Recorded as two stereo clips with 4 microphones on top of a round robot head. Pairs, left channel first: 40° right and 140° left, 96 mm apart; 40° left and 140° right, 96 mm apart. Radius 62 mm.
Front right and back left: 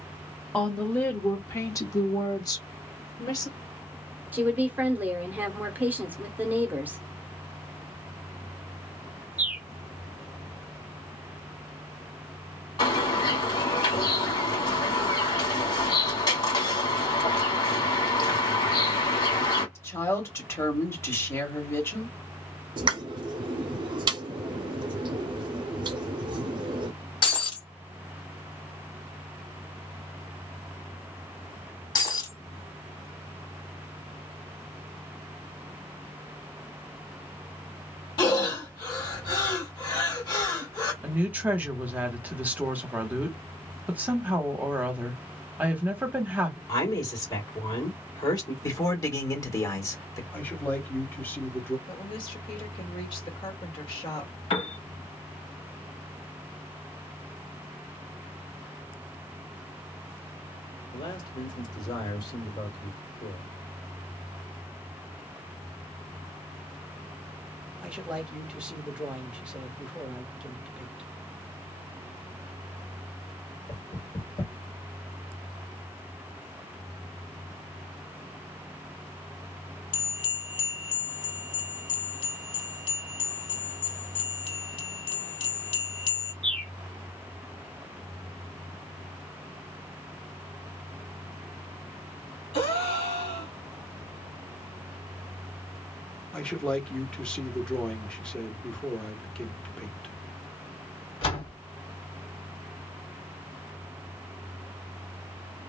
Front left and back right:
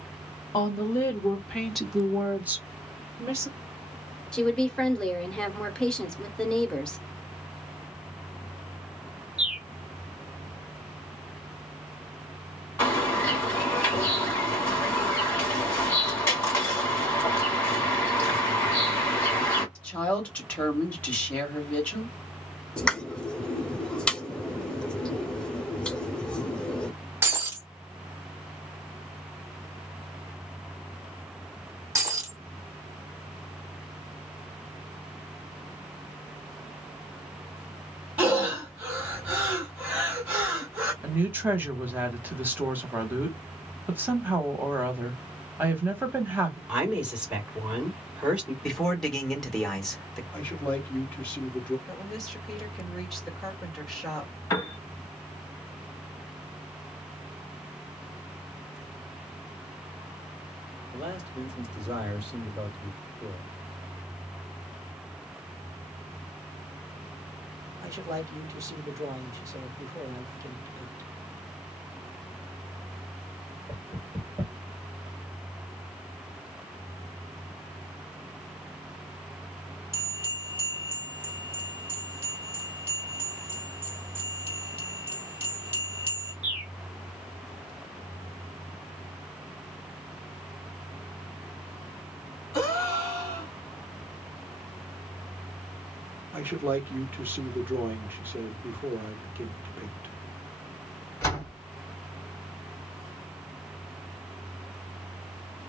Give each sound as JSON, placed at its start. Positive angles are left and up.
{"t": 0.5, "sound": "a woman speaking", "azimuth_deg": 30, "distance_m": 0.9}
{"t": 4.3, "sound": "a woman speaking", "azimuth_deg": 110, "distance_m": 0.8}
{"t": 9.4, "sound": "a bird", "azimuth_deg": 165, "distance_m": 0.6}
{"t": 12.8, "sound": "a bird", "azimuth_deg": -20, "distance_m": 1.9}
{"t": 19.8, "sound": "a woman speaking", "azimuth_deg": -20, "distance_m": 1.5}
{"t": 22.8, "sound": "a pop", "azimuth_deg": 120, "distance_m": 0.6}
{"t": 27.2, "sound": "breaking glass", "azimuth_deg": -75, "distance_m": 1.2}
{"t": 31.9, "sound": "breaking glass", "azimuth_deg": -80, "distance_m": 1.7}
{"t": 38.2, "sound": "breathing", "azimuth_deg": -65, "distance_m": 2.5}
{"t": 41.0, "sound": "a woman speaking", "azimuth_deg": -175, "distance_m": 1.1}
{"t": 46.7, "sound": "a woman speaking", "azimuth_deg": -65, "distance_m": 2.0}
{"t": 48.6, "sound": "a man speaking", "azimuth_deg": -40, "distance_m": 1.4}
{"t": 50.3, "sound": "a man speaking", "azimuth_deg": -10, "distance_m": 1.5}
{"t": 51.9, "sound": "a woman speaking", "azimuth_deg": -50, "distance_m": 1.8}
{"t": 54.5, "sound": "a piano", "azimuth_deg": -20, "distance_m": 1.3}
{"t": 60.9, "sound": "a man speaking", "azimuth_deg": -60, "distance_m": 2.0}
{"t": 67.8, "sound": "a man speaking", "azimuth_deg": -150, "distance_m": 1.2}
{"t": 73.7, "sound": "knocking", "azimuth_deg": -70, "distance_m": 1.7}
{"t": 79.9, "sound": "a bell", "azimuth_deg": -70, "distance_m": 1.9}
{"t": 86.4, "sound": "a bird", "azimuth_deg": -100, "distance_m": 1.4}
{"t": 92.5, "sound": "a gasp", "azimuth_deg": -20, "distance_m": 1.5}
{"t": 96.3, "sound": "a man speaking", "azimuth_deg": -110, "distance_m": 1.0}
{"t": 101.2, "sound": "a door slam", "azimuth_deg": -20, "distance_m": 1.7}